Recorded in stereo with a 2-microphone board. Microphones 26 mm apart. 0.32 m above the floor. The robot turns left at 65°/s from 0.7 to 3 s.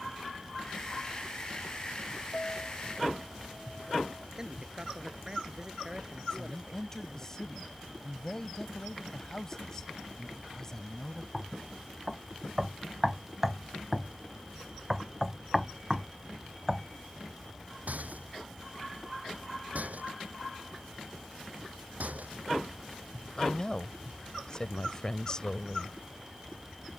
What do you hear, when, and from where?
2.3 s a piano: 60° left; by 4.3 s 15° left
4.4 s a man speaking: 25° right (ahead or behind)
6.3 s a man speaking: 20° left (ahead or behind)
11.3 s knocking: 10° right (ahead or behind)
17.9 s a rattle: 75° right (ahead or behind)
23.4 s a woman speaking: 25° left (ahead or behind)